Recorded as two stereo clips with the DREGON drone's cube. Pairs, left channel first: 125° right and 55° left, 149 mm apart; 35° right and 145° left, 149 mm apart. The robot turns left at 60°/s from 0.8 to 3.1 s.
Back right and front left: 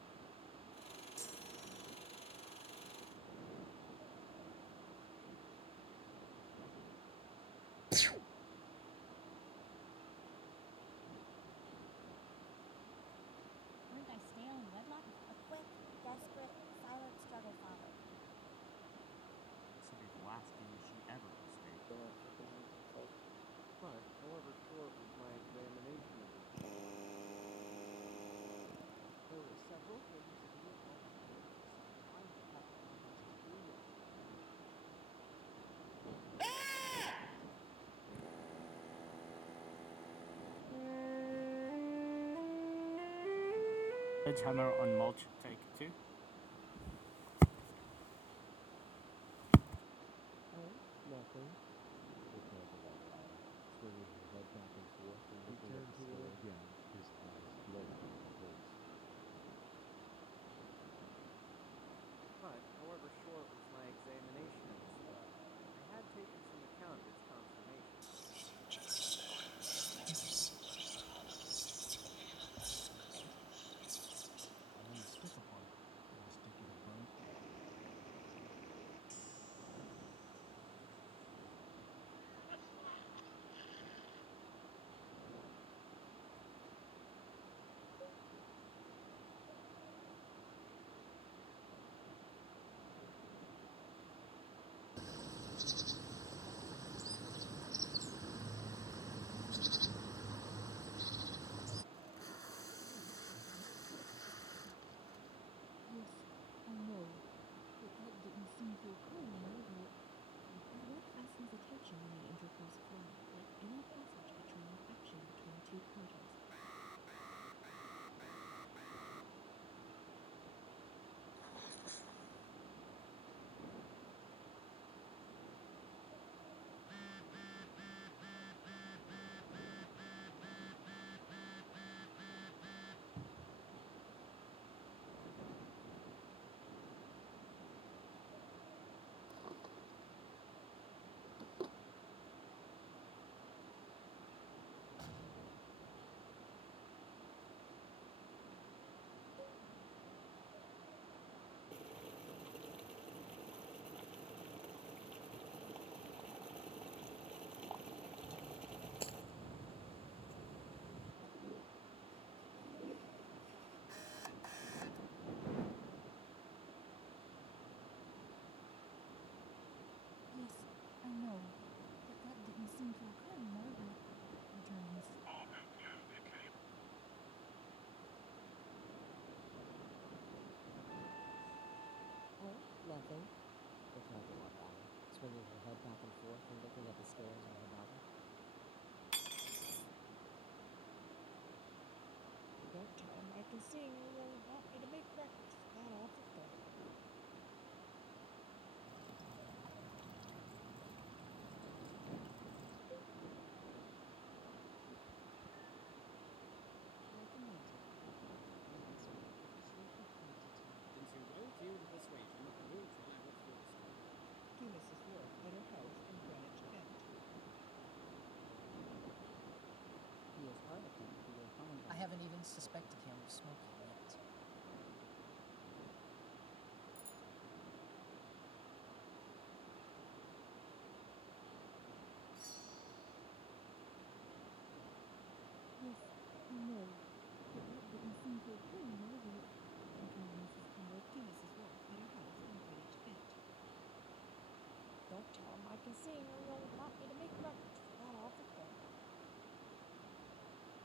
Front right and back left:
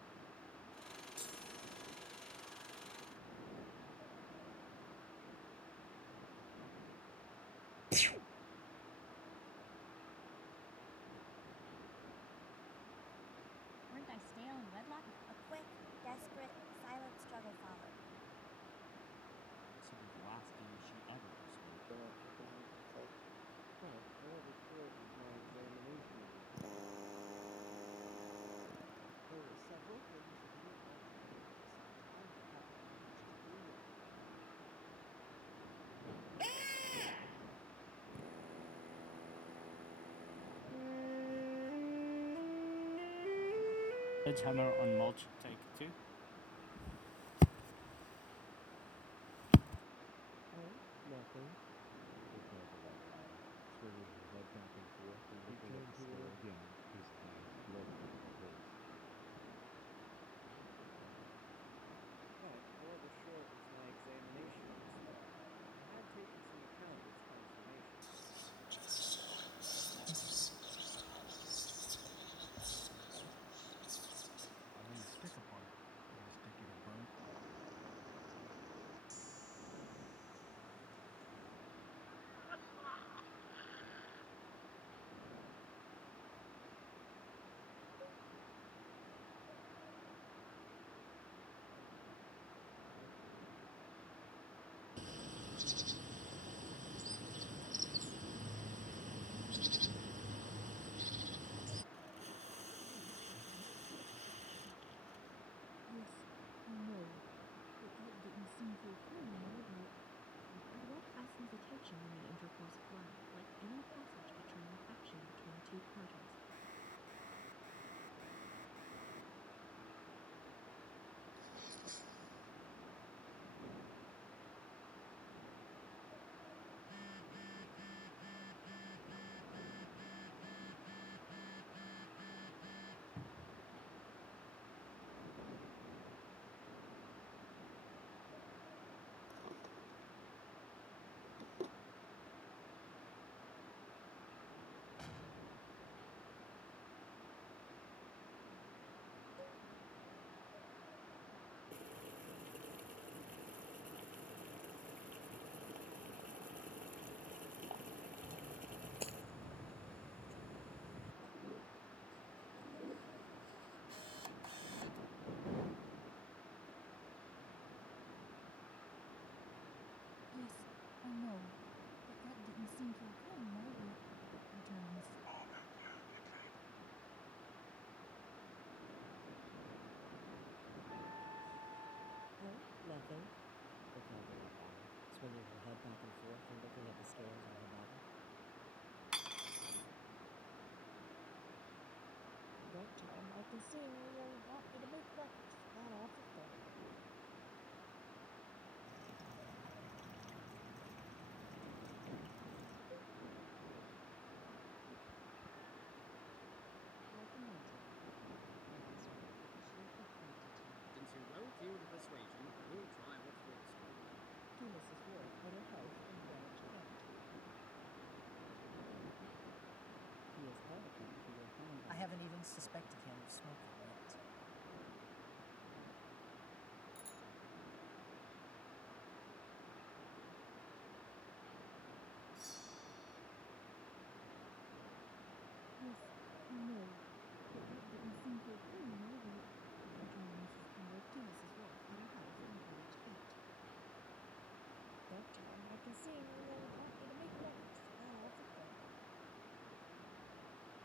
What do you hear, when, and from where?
1.2 s a chime: straight behind; by 2.0 s 130° left
7.9 s a gunshot: 115° left
13.9 s a woman speaking: 65° left
15.3 s a woman speaking: 125° right
19.8 s a man speaking: 60° right
21.9 s a microwave: 170° right
23.8 s a man speaking: 135° left
26.5 s a drill: 150° right
29.3 s a woman speaking: straight behind
36.4 s a scream: 145° left
38.1 s a drill: 145° left
40.7 s a flute: 130° left
44.3 s hammering: 50° right
50.5 s a man speaking: 110° left
55.5 s a man speaking: 120° left
62.4 s a man speaking: 130° left
68.0 s whispering: 30° right
74.8 s a man speaking: 140° right
77.2 s boiling: 150° right
79.1 s a chime: 150° right
82.1 s a cough: 110° right
88.0 s a cowbell: 175° left
95.0 s a bird: 125° left
101.9 s tape being pulled: 170° left
105.9 s a woman speaking: 120° left
110.7 s a woman speaking: 65° left
116.5 s an alarm: 150° left
121.4 s a sneeze: 160° left
126.8 s a phone buzzing: 140° left
133.2 s a cupboard door: 75° left
139.3 s a drawer: 110° left
145.0 s an explosion: 50° left
149.4 s a cowbell: 95° left
151.7 s boiling: 140° left
158.2 s a splash: 170° right
161.2 s a toilet flushing: 95° left
163.9 s a camera shutter: 110° left
170.3 s a woman speaking: 5° left
175.3 s whispering: 5° right
180.9 s a trumpet: 155° right
182.4 s a man speaking: 175° left
189.1 s cutlery clinking: 130° right
192.7 s a woman speaking: 90° left
198.9 s dripping: 110° left
202.9 s a cowbell: 155° left
204.9 s a cat meowing: 150° right
207.1 s a woman speaking: 130° right
210.9 s a man speaking: 120° right
214.6 s a woman speaking: 90° left
220.4 s a man speaking: 175° left
221.9 s a man speaking: 20° left
226.9 s a bicycle bell: 60° left
232.3 s a bell: 60° left
235.8 s a woman speaking: 130° left
241.1 s a woman speaking: 90° left
245.1 s a woman speaking: 140° left